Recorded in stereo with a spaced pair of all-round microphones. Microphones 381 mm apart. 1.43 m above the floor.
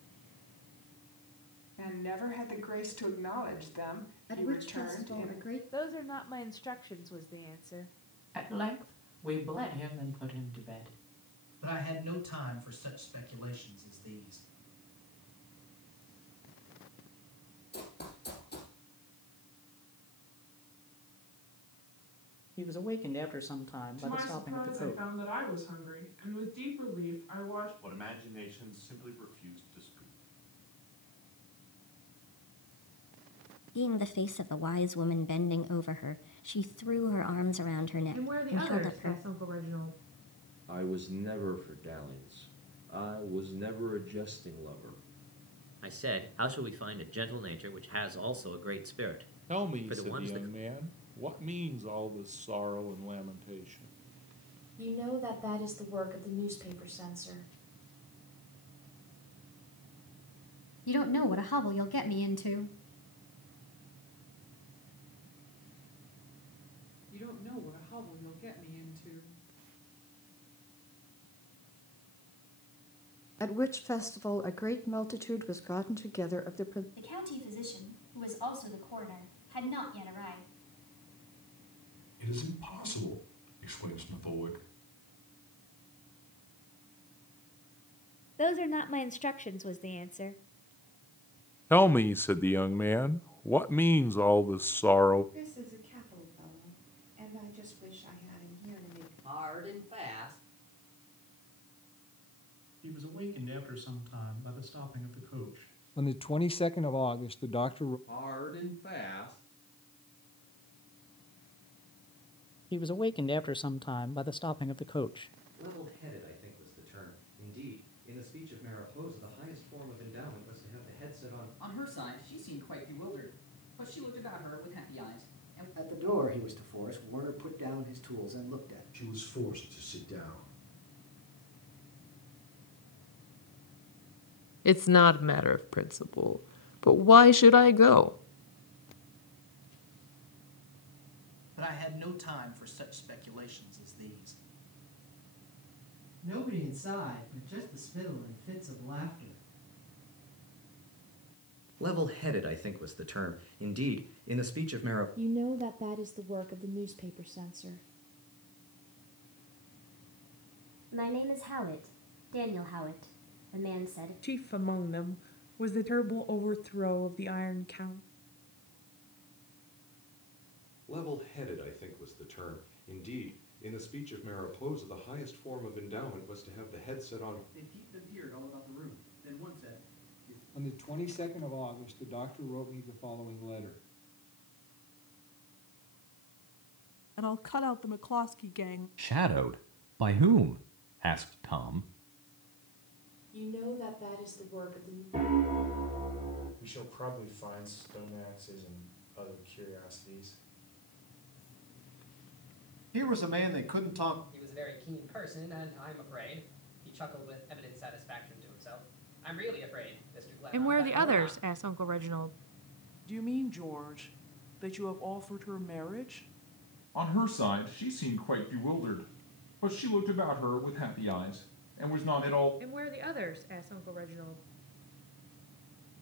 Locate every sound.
1.8 s a woman speaking: 85° left, 3.5 m
4.3 s a woman speaking: 30° left (ahead or behind), 2 m
5.7 s a woman speaking: 10° left (ahead or behind), 1.6 m
8.3 s a woman speaking: centre (ahead or behind), 9 m
11.6 s a man speaking: 50° right (ahead or behind), 7 m
17.7 s running footsteps: 25° left (ahead or behind), 3 m
22.6 s a man speaking: 10° left (ahead or behind), 2 m
24.0 s a woman speaking: 55° right (ahead or behind), 6 m
27.8 s a man speaking: 5° left (ahead or behind), 8.5 m
33.8 s a woman speaking: 50° left (ahead or behind), 0.8 m
38.1 s a woman speaking: 40° right (ahead or behind), 1.4 m
40.7 s a man speaking: 30° right (ahead or behind), 1.9 m
45.8 s a man speaking: 35° right (ahead or behind), 1.4 m
49.5 s a man speaking: 20° right (ahead or behind), 1.4 m
54.8 s a woman speaking: 5° right (ahead or behind), 6 m
60.9 s a woman speaking: 70° left (ahead or behind), 1.7 m
67.1 s a woman speaking: 20° left (ahead or behind), 4.5 m
73.4 s a woman speaking: 5° left (ahead or behind), 1.4 m
77.0 s a woman speaking: 80° left, 4.5 m
82.2 s a man speaking: 85° left, 4 m
88.4 s a woman speaking: 20° left (ahead or behind), 1.0 m
91.7 s a man speaking: 5° left (ahead or behind), 0.7 m
95.3 s a woman speaking: 20° right (ahead or behind), 7 m
99.2 s a woman speaking: 15° right (ahead or behind), 5 m
102.8 s a man speaking: 35° right (ahead or behind), 3.5 m
106.0 s a man speaking: 15° left (ahead or behind), 0.5 m
108.1 s a woman speaking: 25° left (ahead or behind), 2 m
112.7 s a man speaking: 15° left (ahead or behind), 0.6 m
115.6 s a man speaking: 30° right (ahead or behind), 4 m
121.6 s a man speaking: 65° left (ahead or behind), 2.5 m
125.8 s a man speaking: 55° right (ahead or behind), 3.5 m
128.9 s a man speaking: 20° left (ahead or behind), 5 m
134.7 s a woman speaking: 55° left (ahead or behind), 0.5 m
141.6 s a man speaking: 65° right (ahead or behind), 2 m
146.2 s a woman speaking: 35° right (ahead or behind), 7 m
151.8 s a man speaking: 35° right (ahead or behind), 1.8 m
155.2 s a woman speaking: 20° right (ahead or behind), 0.7 m
160.9 s a woman speaking: 75° right (ahead or behind), 1.3 m
164.2 s a woman speaking: 25° left (ahead or behind), 1.1 m
170.9 s a man speaking: 15° left (ahead or behind), 3.5 m
177.5 s a man speaking: 35° right (ahead or behind), 8.5 m
180.5 s a man speaking: 15° left (ahead or behind), 2.5 m
187.2 s a woman speaking: 55° left (ahead or behind), 0.6 m
189.0 s a man speaking: 75° right (ahead or behind), 0.6 m
193.3 s a woman speaking: 20° left (ahead or behind), 5 m
195.1 s a piano: 15° right (ahead or behind), 3 m
196.6 s a man speaking: 15° left (ahead or behind), 7 m
202.9 s a man speaking: 80° right, 2 m
204.3 s a man speaking: centre (ahead or behind), 8.5 m
210.5 s a woman speaking: 50° right (ahead or behind), 0.5 m
213.1 s a woman speaking: centre (ahead or behind), 1.5 m
216.9 s a man speaking: 85° left, 1.6 m
222.6 s a woman speaking: 25° right (ahead or behind), 1.5 m